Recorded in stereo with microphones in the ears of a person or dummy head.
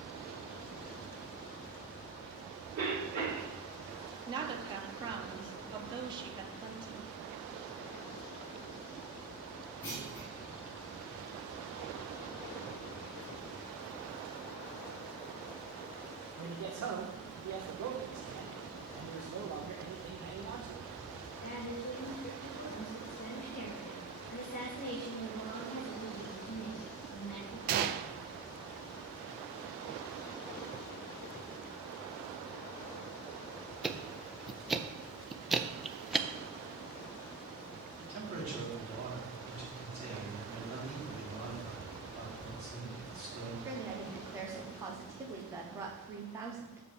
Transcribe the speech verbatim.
Now the ten crowns of those she had plenty. When he gets home, he has the rope in his hand, and there is no longer anything hanging on to it. As is the inscription of the son of Herod, an assassination of the world has been committed. Amen. The temperature of the water which it contained may not equally modified by proximity of the stone. Bernadette declares it positively that brought three thousand.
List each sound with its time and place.
2.8 s a cough: 50° right (ahead or behind), 5 m
4.3 s a woman speaking: 25° right (ahead or behind), 1.2 m
9.8 s a clunk: 15° left (ahead or behind), 1.3 m
16.4 s a man speaking: 70° right (ahead or behind), 1.4 m
21.4 s a woman speaking: 40° left (ahead or behind), 1.6 m
27.7 s a gunshot: 45° right (ahead or behind), 0.9 m
33.8 s ticking: centre (ahead or behind), 0.5 m
38.0 s a man speaking: 35° right (ahead or behind), 4.5 m
43.6 s a woman speaking: 15° right (ahead or behind), 1.2 m